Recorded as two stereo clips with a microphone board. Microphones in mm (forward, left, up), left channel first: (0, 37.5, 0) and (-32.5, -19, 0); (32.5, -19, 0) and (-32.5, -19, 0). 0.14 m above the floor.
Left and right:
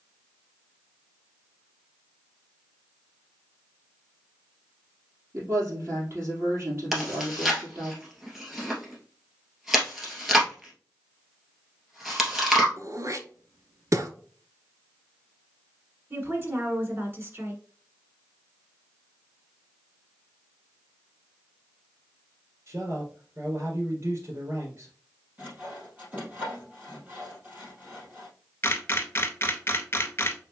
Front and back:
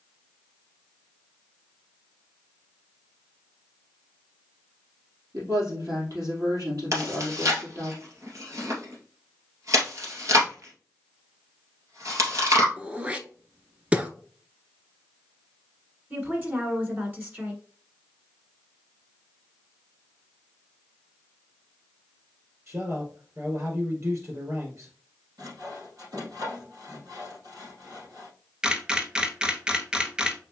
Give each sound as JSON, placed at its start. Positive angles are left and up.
{"t": 5.3, "sound": "a woman speaking", "azimuth_deg": -165, "distance_m": 3.0}
{"t": 6.9, "sound": "chewing", "azimuth_deg": 155, "distance_m": 1.8}
{"t": 12.8, "sound": "throat clearing", "azimuth_deg": -110, "distance_m": 0.5}
{"t": 16.1, "sound": "a woman speaking", "azimuth_deg": -140, "distance_m": 1.5}
{"t": 22.7, "sound": "a man speaking", "azimuth_deg": -155, "distance_m": 3.0}
{"t": 25.4, "sound": "sawing", "azimuth_deg": 175, "distance_m": 3.0}
{"t": 28.6, "sound": "a camera shutter", "azimuth_deg": 105, "distance_m": 0.6}